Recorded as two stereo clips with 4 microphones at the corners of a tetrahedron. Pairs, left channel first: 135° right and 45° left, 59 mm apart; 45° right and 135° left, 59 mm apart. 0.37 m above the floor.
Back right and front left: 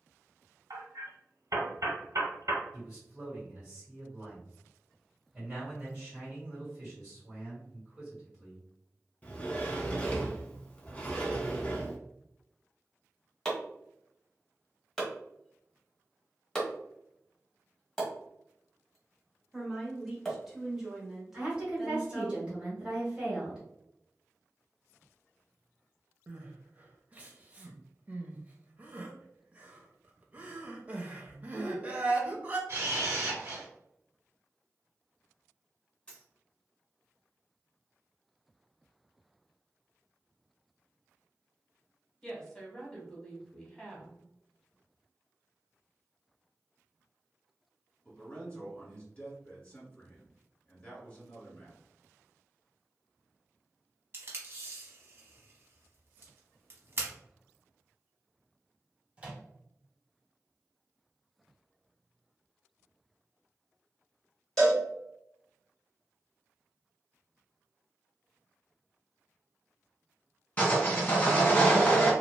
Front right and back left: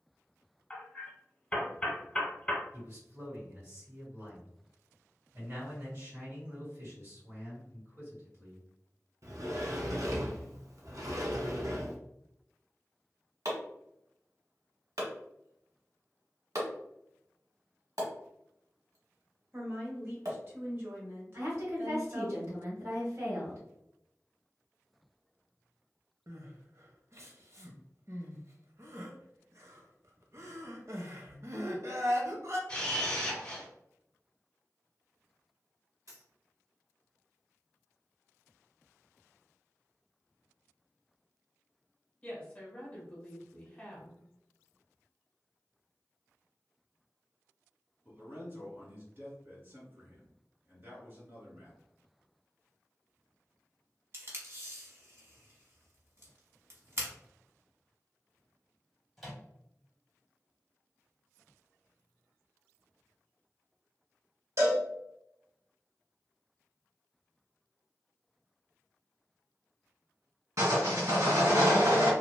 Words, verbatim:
He was floating in a sea of light, and now and then shining little fishes swam inquisitively. Hermione leaped to enjoyment. I have to confess to you, gentlemen, that I have failed. Yes, I rather believe we have. Well, Lorenzo on his deathbed sent for him, and that was another matter.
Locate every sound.
0.7 s hammering: 30° left, 1.0 m
2.7 s a man speaking: 120° left, 1.9 m
9.2 s a sliding door: 160° left, 0.6 m
13.4 s chopping: 140° left, 1.1 m
19.5 s a woman speaking: 130° left, 1.1 m
21.3 s a woman speaking: 115° left, 1.4 m
26.3 s crying: 105° left, 0.6 m
32.7 s a camera shutter: 30° left, 1.2 m
36.1 s a dropped coin: 150° left, 1.5 m
42.2 s a woman speaking: 75° right, 1.2 m
48.0 s a man speaking: 170° left, 2.0 m
54.1 s tape being pulled: 95° left, 0.9 m
59.2 s a microwave: 50° left, 1.1 m
64.6 s a cowbell: 145° left, 1.8 m
70.6 s sawing: 160° left, 1.8 m